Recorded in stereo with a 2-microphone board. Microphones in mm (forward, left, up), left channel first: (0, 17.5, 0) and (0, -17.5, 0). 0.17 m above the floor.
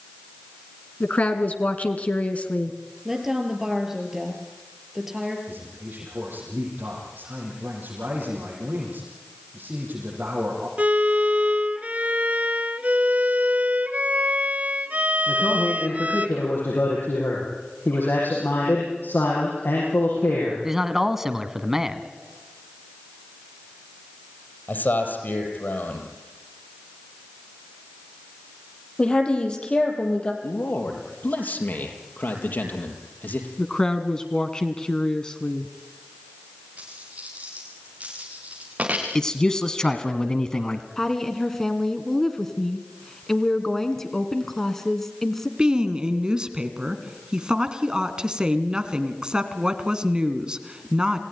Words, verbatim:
The crowd was watching curiously. Let down the bars, O Death. The tired... His impatient horse leaped off, its hind flanks rising like wings. He seemed to devour all... The Kohen in particular was devoted to her. He was absent-minded, silent, and full of care. It is not at all similar for the man. I saw a spirit throne. We had to use care when we got... Lord, bless me, cried the gentleman, as if... The crowd was watching curiously. It's useless trifling with anything like... Patty and her family will live with me, and we're going to open classes in... Being a newspaper, he thought he ought to say nothing except what was news, not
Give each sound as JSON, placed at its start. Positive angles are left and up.
{"t": 1.0, "sound": "a woman speaking", "side_deg": 45, "distance_m": 2.0}
{"t": 3.0, "sound": "a woman speaking", "side_deg": -10, "distance_m": 4.5}
{"t": 5.5, "sound": "a man speaking", "side_deg": -65, "distance_m": 7.5}
{"t": 10.8, "sound": "a violin", "side_deg": -45, "distance_m": 0.9}
{"t": 15.3, "sound": "a man speaking", "side_deg": 80, "distance_m": 7.5}
{"t": 20.6, "sound": "a man speaking", "side_deg": -10, "distance_m": 1.3}
{"t": 24.7, "sound": "a man speaking", "side_deg": 60, "distance_m": 6.0}
{"t": 29.0, "sound": "a woman speaking", "side_deg": 30, "distance_m": 4.5}
{"t": 30.4, "sound": "a man speaking", "side_deg": 65, "distance_m": 4.0}
{"t": 33.6, "sound": "a woman speaking", "side_deg": 25, "distance_m": 1.2}
{"t": 36.8, "sound": "a dropped coin", "side_deg": -40, "distance_m": 9.5}
{"t": 39.1, "sound": "a man speaking", "side_deg": 20, "distance_m": 1.3}
{"t": 41.0, "sound": "a woman speaking", "side_deg": 10, "distance_m": 2.0}
{"t": 45.6, "sound": "a woman speaking", "side_deg": -25, "distance_m": 1.9}